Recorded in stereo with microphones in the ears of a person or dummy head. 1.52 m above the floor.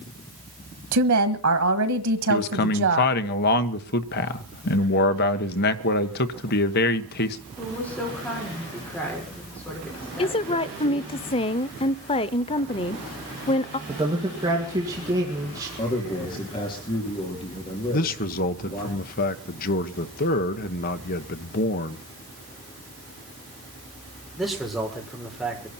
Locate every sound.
0.9 s a woman speaking: 75° right (ahead or behind), 1.4 m
2.3 s a man speaking: 55° left (ahead or behind), 1.2 m
7.6 s a woman speaking: 10° left (ahead or behind), 5 m
10.2 s a woman speaking: 25° left (ahead or behind), 0.7 m
13.9 s a man speaking: 15° right (ahead or behind), 2 m
15.8 s a man speaking: 25° left (ahead or behind), 3 m
17.9 s a man speaking: 45° left (ahead or behind), 1.1 m
24.4 s a man speaking: centre (ahead or behind), 4.5 m